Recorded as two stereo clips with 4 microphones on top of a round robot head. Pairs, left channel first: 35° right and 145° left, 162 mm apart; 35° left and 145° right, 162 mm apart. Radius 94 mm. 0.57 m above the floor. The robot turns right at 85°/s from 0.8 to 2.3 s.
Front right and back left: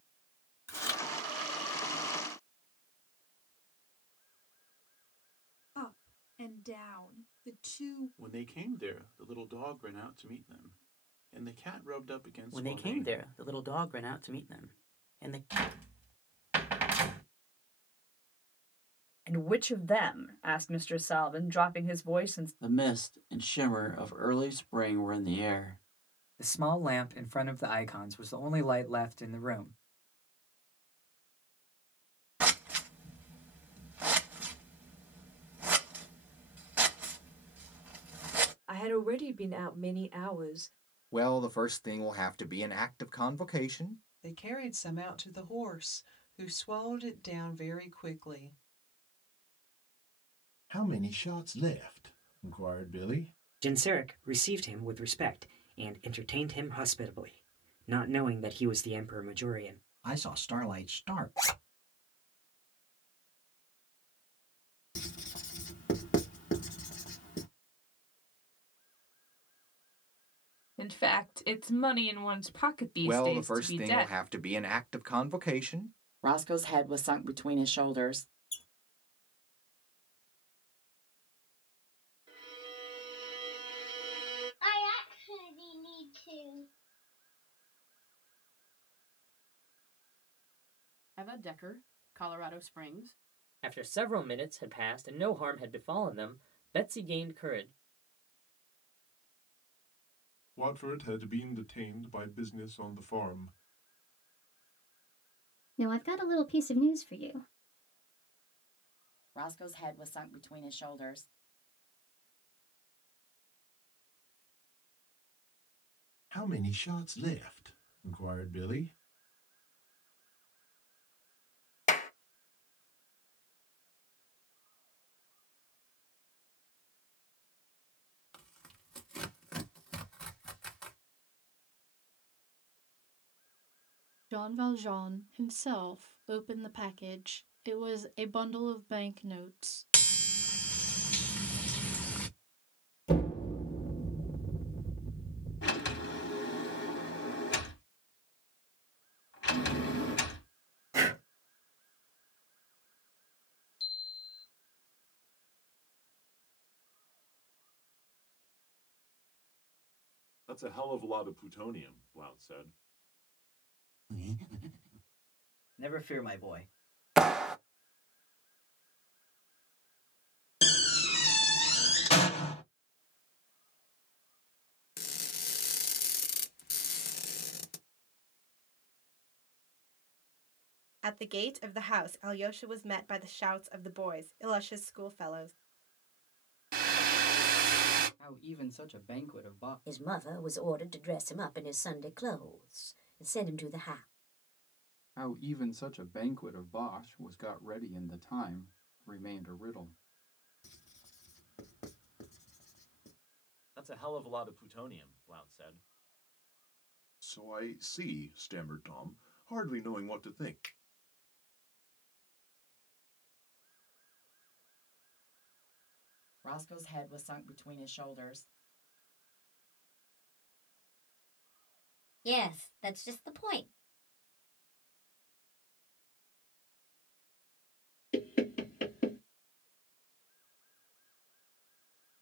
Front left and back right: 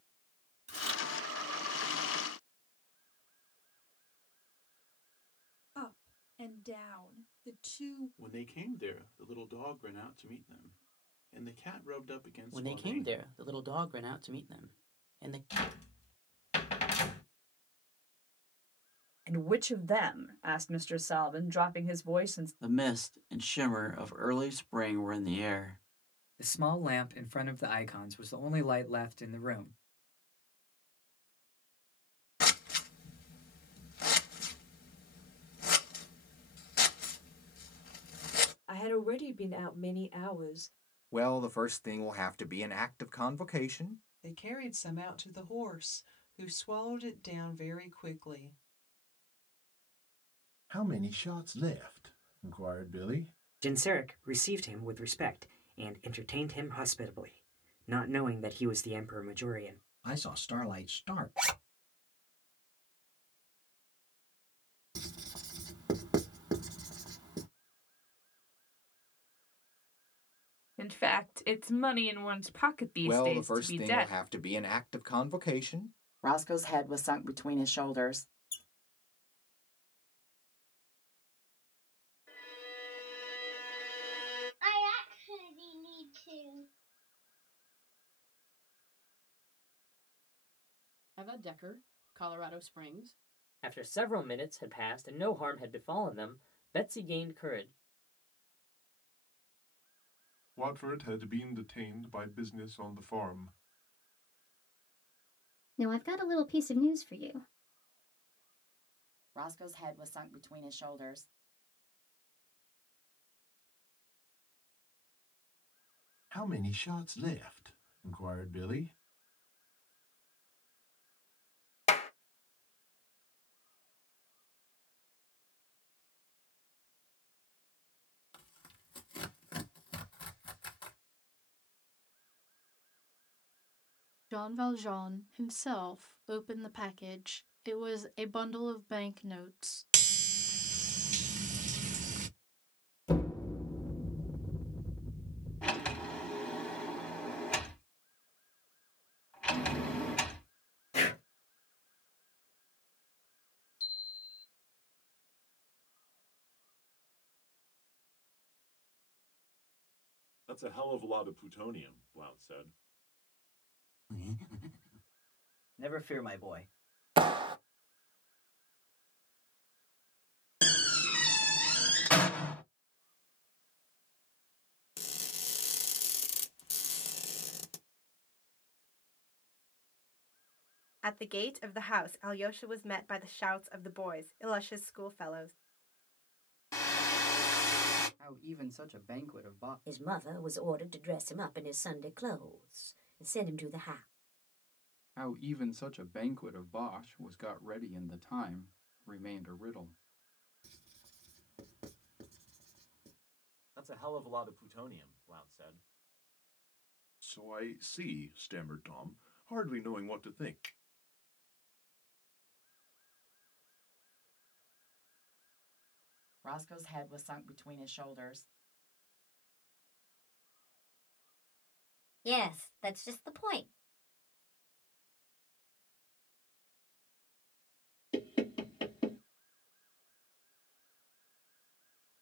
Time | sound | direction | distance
0.7 | chewing | 110° right | 1.5 m
5.8 | a woman speaking | 10° right | 1.4 m
8.2 | a man speaking | 60° left | 1.2 m
12.5 | a man speaking | 105° right | 0.7 m
15.5 | a cupboard door | 70° left | 1.5 m
19.3 | a woman speaking | 100° right | 1.2 m
22.6 | a man speaking | 50° right | 1.1 m
26.4 | a man speaking | 35° left | 1.0 m
32.4 | scissors | 65° left | 0.5 m
38.7 | a woman speaking | 60° left | 1.3 m
41.1 | a man speaking | 15° right | 0.6 m
44.2 | a woman speaking | 5° left | 1.6 m
50.7 | a man speaking | 75° right | 1.5 m
53.6 | a man speaking | 150° left | 0.9 m
60.0 | a man speaking | 65° left | 1.6 m
61.4 | a zipper | 65° right | 1.0 m
65.0 | writing | 75° right | 0.6 m
70.8 | a woman speaking | 30° right | 0.9 m
73.0 | a man speaking | 65° left | 0.7 m
76.2 | a woman speaking | 100° left | 1.2 m
78.5 | a squeak | 10° left | 1.2 m
82.3 | a violin | 105° left | 1.3 m
84.6 | a child speaking | 95° right | 0.7 m
91.2 | a woman speaking | 150° right | 1.2 m
93.6 | a man speaking | 100° left | 0.8 m
100.6 | a man speaking | 40° right | 1.5 m
105.8 | a woman speaking | 15° right | 0.8 m
109.3 | a woman speaking | 85° right | 1.1 m
116.3 | a man speaking | 40° right | 1.5 m
121.9 | a clap | 5° right | 0.6 m
128.3 | tearing paper | 45° left | 1.2 m
134.3 | a woman speaking | 130° left | 0.7 m
139.9 | a chime | 115° right | 0.6 m
143.1 | an explosion | straight ahead | 1.3 m
145.6 | a sliding door | 45° right | 1.1 m
150.9 | breathing | 75° left | 1.2 m
153.8 | a chime | 5° right | 0.9 m
160.5 | a man speaking | 20° left | 1.2 m
164.1 | breathing | 110° left | 1.1 m
165.8 | a man speaking | 35° right | 1.2 m
167.2 | a clap | 130° right | 0.5 m
170.6 | a door slam | 35° right | 0.8 m
175.0 | crushing | 15° right | 0.7 m
181.0 | a woman speaking | 115° left | 0.8 m
186.7 | a hair dryer | 110° left | 0.6 m
188.2 | a man speaking | 75° right | 1.0 m
189.9 | a woman speaking | 85° right | 1.1 m
195.2 | a man speaking | 40° right | 1.0 m
200.6 | writing | 85° right | 0.8 m
203.8 | a man speaking | 115° right | 1.0 m
207.2 | a man speaking | 20° right | 0.8 m
210.6 | a finger snap | 5° right | 1.5 m
216.4 | a woman speaking | 60° right | 1.5 m
222.2 | a woman speaking | 35° right | 1.3 m
228.1 | knocking | 20° right | 1.5 m